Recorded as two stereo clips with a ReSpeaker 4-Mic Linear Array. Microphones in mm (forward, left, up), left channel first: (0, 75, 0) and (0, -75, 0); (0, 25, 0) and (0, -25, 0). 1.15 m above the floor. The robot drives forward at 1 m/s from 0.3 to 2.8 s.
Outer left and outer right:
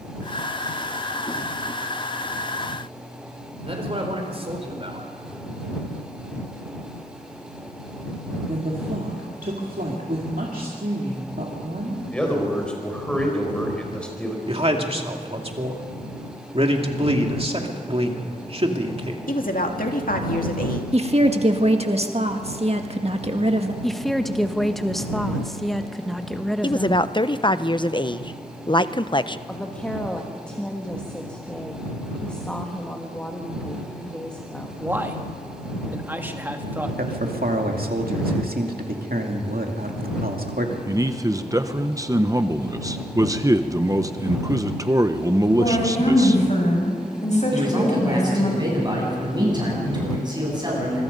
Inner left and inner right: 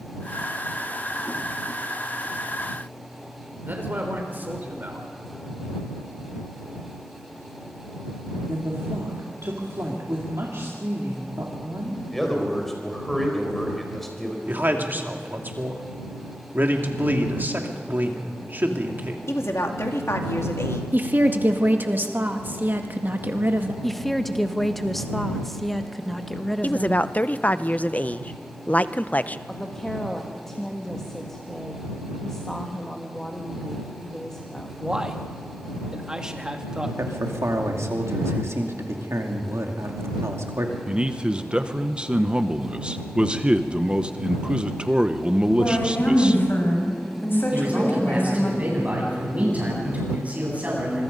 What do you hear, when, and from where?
3.6 s a man speaking: 40° right (ahead or behind), 4 m
8.5 s a woman speaking: 65° right (ahead or behind), 2.5 m
12.1 s a man speaking: 5° left (ahead or behind), 4.5 m
14.5 s a man speaking: 40° right (ahead or behind), 2.5 m
19.3 s a woman speaking: 70° left (ahead or behind), 2.5 m
20.9 s a woman speaking: 45° right (ahead or behind), 1.7 m
23.8 s a woman speaking: centre (ahead or behind), 1.3 m
26.6 s a woman speaking: 30° left (ahead or behind), 0.7 m
29.5 s a woman speaking: 10° left (ahead or behind), 1.5 m
34.8 s a man speaking: 15° right (ahead or behind), 1.9 m
37.0 s a man speaking: 75° right (ahead or behind), 2.5 m
40.9 s a man speaking: 20° right (ahead or behind), 0.8 m
45.6 s a woman speaking: 50° left (ahead or behind), 6.5 m
47.5 s a man speaking: 30° right (ahead or behind), 8.5 m